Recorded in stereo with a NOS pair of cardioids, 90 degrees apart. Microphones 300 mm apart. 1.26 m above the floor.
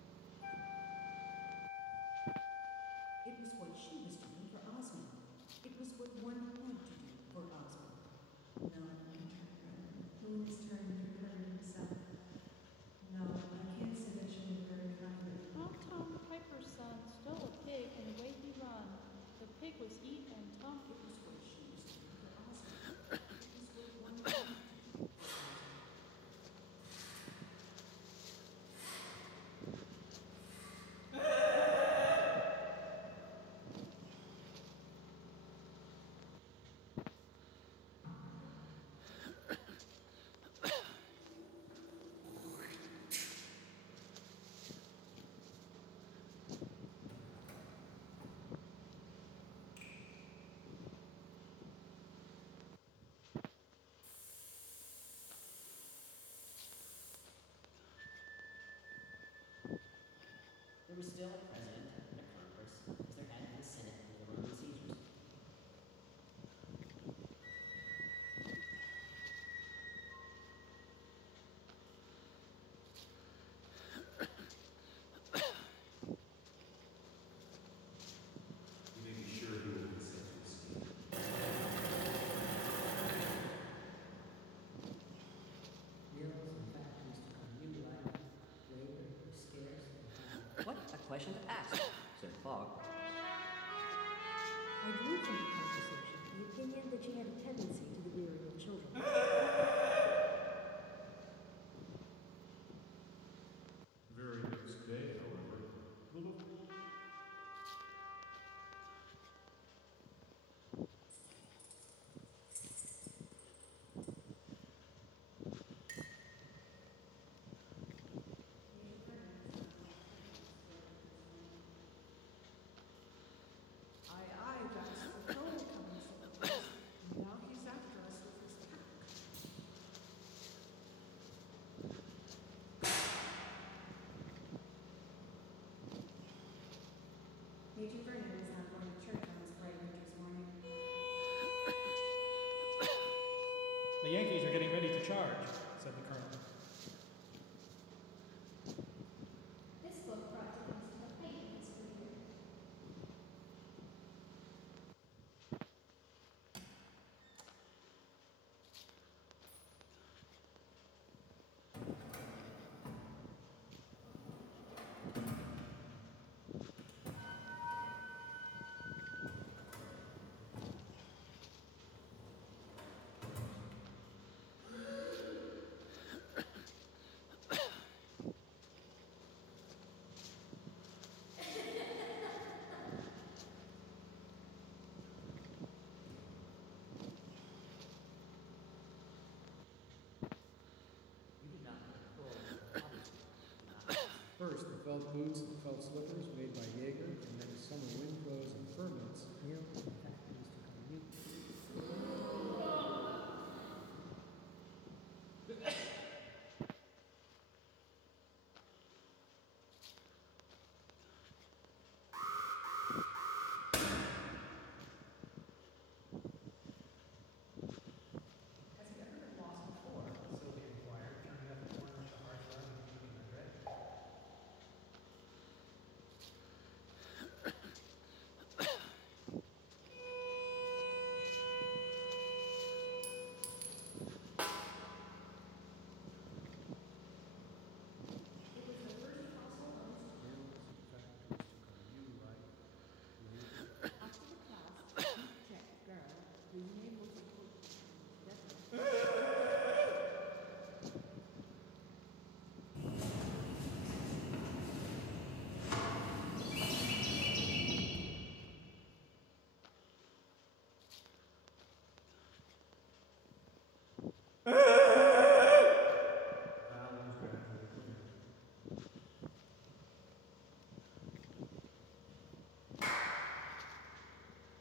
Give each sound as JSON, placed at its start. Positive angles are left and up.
{"t": 0.4, "sound": "a flute", "azimuth_deg": 65, "distance_m": 0.6}
{"t": 3.2, "sound": "a woman speaking", "azimuth_deg": 25, "distance_m": 1.4}
{"t": 8.6, "sound": "a woman speaking", "azimuth_deg": 55, "distance_m": 2.0}
{"t": 15.6, "sound": "a woman speaking", "azimuth_deg": 20, "distance_m": 0.6}
{"t": 20.9, "sound": "a woman speaking", "azimuth_deg": 65, "distance_m": 1.6}
{"t": 25.2, "sound": "keys jangling", "azimuth_deg": 55, "distance_m": 2.0}
{"t": 31.1, "sound": "a scream", "azimuth_deg": 45, "distance_m": 2.5}
{"t": 38.0, "sound": "a running tap", "azimuth_deg": 35, "distance_m": 1.1}
{"t": 42.2, "sound": "throat clearing", "azimuth_deg": -35, "distance_m": 0.6}
{"t": 47.1, "sound": "a drawer", "azimuth_deg": 15, "distance_m": 1.3}
{"t": 49.8, "sound": "a finger snap", "azimuth_deg": 30, "distance_m": 2.5}
{"t": 54.0, "sound": "a hiss", "azimuth_deg": 40, "distance_m": 2.5}
{"t": 58.0, "sound": "a flute", "azimuth_deg": 5, "distance_m": 0.8}
{"t": 60.9, "sound": "a man speaking", "azimuth_deg": 20, "distance_m": 1.5}
{"t": 67.4, "sound": "a flute", "azimuth_deg": 15, "distance_m": 2.0}
{"t": 78.9, "sound": "a man speaking", "azimuth_deg": 30, "distance_m": 2.5}
{"t": 81.1, "sound": "boiling", "azimuth_deg": -65, "distance_m": 1.2}
{"t": 86.1, "sound": "a man speaking", "azimuth_deg": 35, "distance_m": 1.8}
{"t": 90.7, "sound": "a man speaking", "azimuth_deg": 0, "distance_m": 0.8}
{"t": 92.8, "sound": "a trumpet", "azimuth_deg": 15, "distance_m": 2.0}
{"t": 94.8, "sound": "a woman speaking", "azimuth_deg": 25, "distance_m": 0.7}
{"t": 98.9, "sound": "a scream", "azimuth_deg": -5, "distance_m": 1.8}
{"t": 104.1, "sound": "a man speaking", "azimuth_deg": 55, "distance_m": 1.3}
{"t": 106.5, "sound": "a trumpet", "azimuth_deg": 50, "distance_m": 1.1}
{"t": 111.1, "sound": "keys jangling", "azimuth_deg": 30, "distance_m": 1.4}
{"t": 115.9, "sound": "a clink", "azimuth_deg": -25, "distance_m": 0.6}
{"t": 118.7, "sound": "a woman speaking", "azimuth_deg": 65, "distance_m": 1.7}
{"t": 124.1, "sound": "a woman speaking", "azimuth_deg": 65, "distance_m": 0.9}
{"t": 129.3, "sound": "a clunk", "azimuth_deg": -10, "distance_m": 1.6}
{"t": 132.8, "sound": "a crack", "azimuth_deg": 35, "distance_m": 1.0}
{"t": 137.8, "sound": "a woman speaking", "azimuth_deg": 30, "distance_m": 1.4}
{"t": 140.6, "sound": "a violin", "azimuth_deg": 20, "distance_m": 0.6}
{"t": 144.0, "sound": "a man speaking", "azimuth_deg": 25, "distance_m": 0.7}
{"t": 149.8, "sound": "a woman speaking", "azimuth_deg": 65, "distance_m": 1.6}
{"t": 156.6, "sound": "a squeak", "azimuth_deg": -15, "distance_m": 0.5}
{"t": 159.5, "sound": "a dropped coin", "azimuth_deg": 5, "distance_m": 1.9}
{"t": 161.7, "sound": "a drawer", "azimuth_deg": 15, "distance_m": 1.1}
{"t": 167.2, "sound": "a flute", "azimuth_deg": 15, "distance_m": 1.6}
{"t": 169.3, "sound": "a drawer", "azimuth_deg": 0, "distance_m": 1.5}
{"t": 174.6, "sound": "breathing", "azimuth_deg": 50, "distance_m": 2.0}
{"t": 181.4, "sound": "a giggle", "azimuth_deg": 65, "distance_m": 1.9}
{"t": 186.1, "sound": "a thud", "azimuth_deg": 25, "distance_m": 1.6}
{"t": 191.4, "sound": "a man speaking", "azimuth_deg": -15, "distance_m": 1.2}
{"t": 194.4, "sound": "a man speaking", "azimuth_deg": -35, "distance_m": 0.7}
{"t": 199.4, "sound": "a man speaking", "azimuth_deg": 35, "distance_m": 0.5}
{"t": 201.1, "sound": "a gasp", "azimuth_deg": -30, "distance_m": 1.0}
{"t": 205.5, "sound": "a sneeze", "azimuth_deg": -5, "distance_m": 1.1}
{"t": 212.1, "sound": "an alarm", "azimuth_deg": -10, "distance_m": 0.6}
{"t": 213.7, "sound": "a door slam", "azimuth_deg": 20, "distance_m": 2.5}
{"t": 218.8, "sound": "a man speaking", "azimuth_deg": 15, "distance_m": 2.0}
{"t": 223.7, "sound": "dishes clattering", "azimuth_deg": 5, "distance_m": 1.5}
{"t": 229.9, "sound": "a violin", "azimuth_deg": 35, "distance_m": 1.8}
{"t": 233.0, "sound": "a clink", "azimuth_deg": -30, "distance_m": 0.8}
{"t": 234.4, "sound": "a snare drum", "azimuth_deg": -5, "distance_m": 0.5}
{"t": 238.6, "sound": "a woman speaking", "azimuth_deg": 50, "distance_m": 1.7}
{"t": 240.2, "sound": "a man speaking", "azimuth_deg": -45, "distance_m": 0.8}
{"t": 244.0, "sound": "a woman speaking", "azimuth_deg": -30, "distance_m": 0.6}
{"t": 248.7, "sound": "a scream", "azimuth_deg": -40, "distance_m": 0.6}
{"t": 252.8, "sound": "a bird", "azimuth_deg": 70, "distance_m": 1.7}
{"t": 257.9, "sound": "a cupboard door", "azimuth_deg": -15, "distance_m": 1.4}
{"t": 264.5, "sound": "a scream", "azimuth_deg": -10, "distance_m": 0.8}
{"t": 266.6, "sound": "a man speaking", "azimuth_deg": 10, "distance_m": 1.8}
{"t": 272.8, "sound": "a clap", "azimuth_deg": 25, "distance_m": 2.5}